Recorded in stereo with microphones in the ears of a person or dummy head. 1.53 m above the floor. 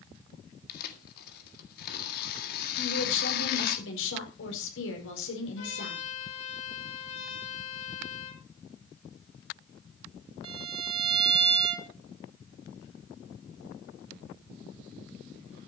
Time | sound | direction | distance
0.7 | tearing paper | 55° left (ahead or behind) | 1.6 m
2.8 | a woman speaking | 75° left (ahead or behind) | 5 m
5.6 | a trumpet | 75° left (ahead or behind) | 7 m
10.4 | a violin | 30° right (ahead or behind) | 1.7 m